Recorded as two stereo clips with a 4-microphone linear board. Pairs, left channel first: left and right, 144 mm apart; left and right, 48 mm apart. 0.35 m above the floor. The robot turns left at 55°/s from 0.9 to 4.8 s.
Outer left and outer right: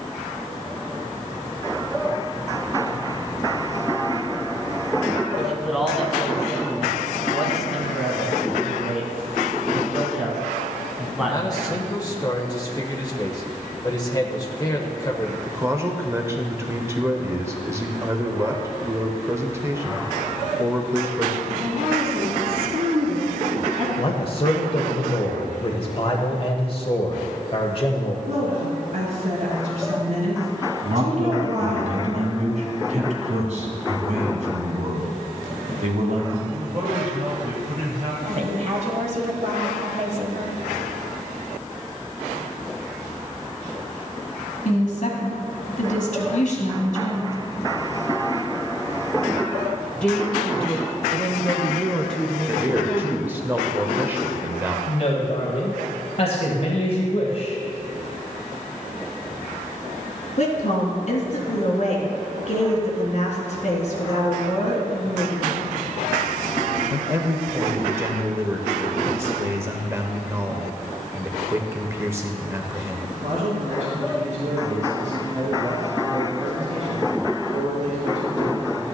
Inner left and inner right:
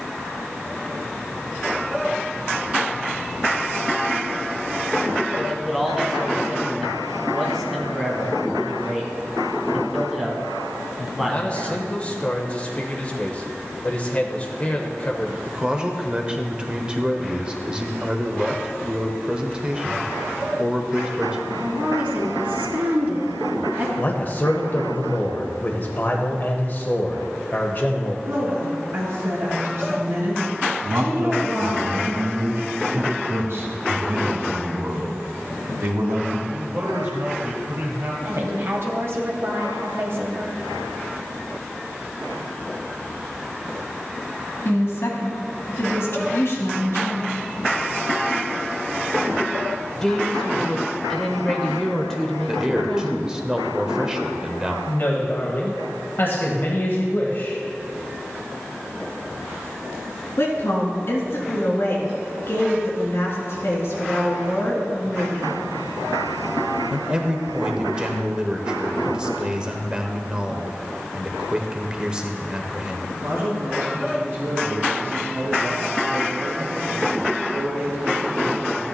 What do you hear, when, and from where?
5.4 s a man speaking: centre (ahead or behind), 2.5 m
11.3 s a man speaking: 25° left (ahead or behind), 1.1 m
15.5 s a man speaking: 20° right (ahead or behind), 1.0 m
21.5 s a woman speaking: 45° right (ahead or behind), 2.5 m
24.0 s a man speaking: 40° left (ahead or behind), 1.1 m
28.3 s a woman speaking: 50° right (ahead or behind), 4.5 m
30.8 s a man speaking: 55° right (ahead or behind), 2 m
36.5 s a man speaking: 50° right (ahead or behind), 1.8 m
38.2 s a woman speaking: 55° right (ahead or behind), 2 m
44.6 s a woman speaking: 60° left (ahead or behind), 2 m
50.0 s a woman speaking: 5° left (ahead or behind), 0.9 m
52.5 s a man speaking: 15° right (ahead or behind), 1.0 m
54.9 s a woman speaking: 50° left (ahead or behind), 1.7 m
60.4 s a woman speaking: 55° left (ahead or behind), 3.5 m
66.9 s a man speaking: 20° right (ahead or behind), 1.0 m
73.1 s a man speaking: 55° right (ahead or behind), 3.5 m